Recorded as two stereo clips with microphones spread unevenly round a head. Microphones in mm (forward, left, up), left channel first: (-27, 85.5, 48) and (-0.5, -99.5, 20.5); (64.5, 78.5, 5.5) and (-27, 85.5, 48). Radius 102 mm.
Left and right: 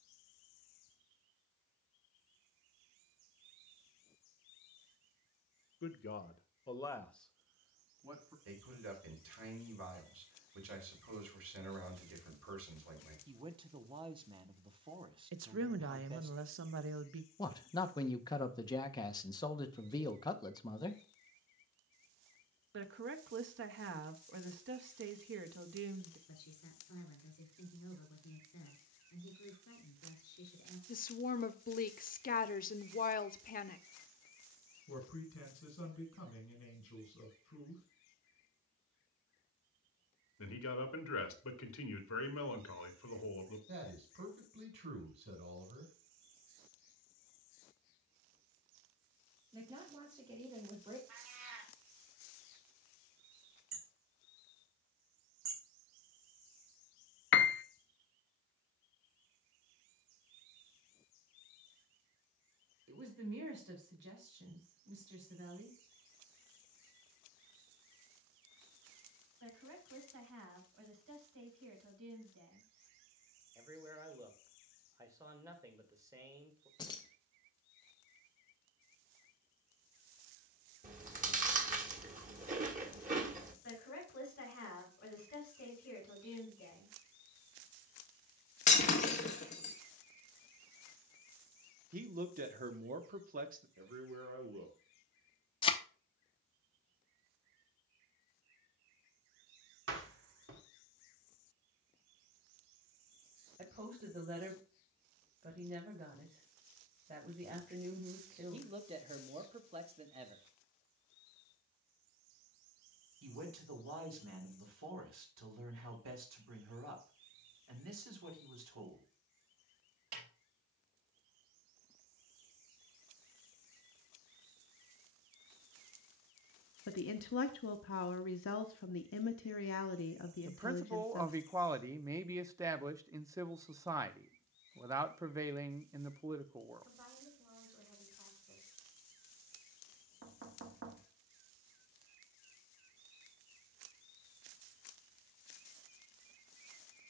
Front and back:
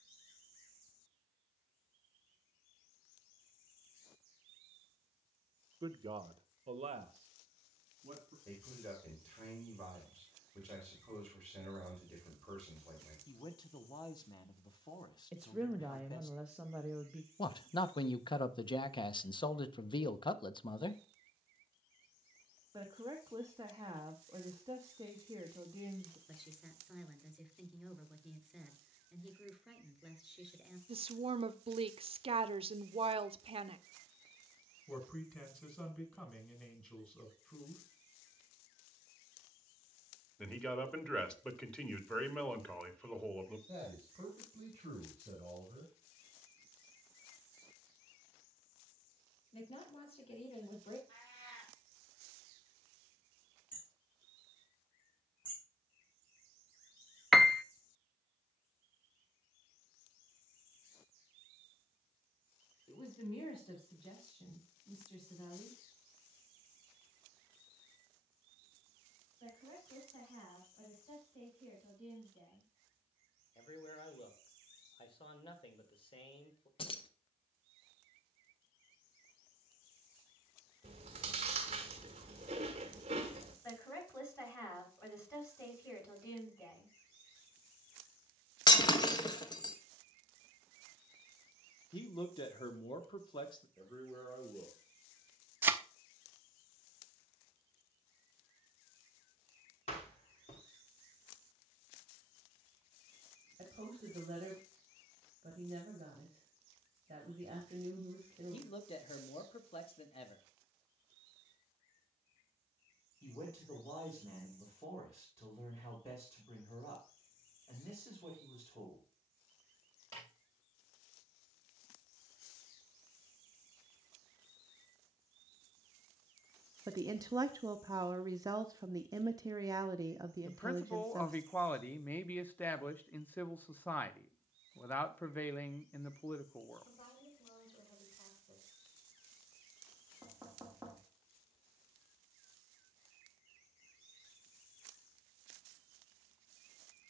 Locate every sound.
5.8 s a man speaking: 125° left, 0.8 m; by 8.3 s 150° right, 1.4 m
8.4 s a man speaking: 90° right, 3 m
13.3 s a man speaking: 20° right, 0.9 m
15.3 s a woman speaking: 100° right, 0.7 m
17.4 s a man speaking: 25° left, 0.7 m
22.7 s a woman speaking: 110° right, 1.0 m
26.3 s a woman speaking: 85° left, 2.5 m
30.9 s a woman speaking: 140° left, 0.8 m
34.9 s a man speaking: 70° left, 4 m
40.4 s a man speaking: 75° left, 1.8 m
43.7 s a man speaking: 110° right, 5 m
49.5 s a woman speaking: 10° right, 3 m
51.1 s a cat meowing: 85° right, 3.5 m
53.7 s hammering: 80° right, 3.5 m
57.3 s a piano: 70° left, 0.6 m
62.9 s a woman speaking: 50° right, 3 m
69.4 s a woman speaking: 70° right, 4.5 m
73.5 s a man speaking: 10° right, 1.8 m
76.8 s keys jangling: 30° left, 1.0 m
80.8 s chewing: 130° right, 1.5 m
83.6 s a woman speaking: 50° left, 5 m
88.7 s breaking glass: 45° left, 1.4 m
91.9 s a man speaking: 35° right, 1.1 m
93.8 s a man speaking: 70° right, 1.3 m
95.6 s a thud: 145° left, 0.6 m
99.9 s a door slam: 50° right, 2.5 m
103.6 s a woman speaking: 125° right, 2 m
108.5 s a man speaking: 20° right, 1.2 m
113.2 s a man speaking: 75° right, 3 m
120.1 s a snare drum: 85° right, 5.5 m
126.9 s a woman speaking: 110° left, 0.7 m
130.4 s a man speaking: 25° right, 0.7 m
136.8 s a woman speaking: straight ahead, 4 m
140.2 s knocking: 100° right, 1.5 m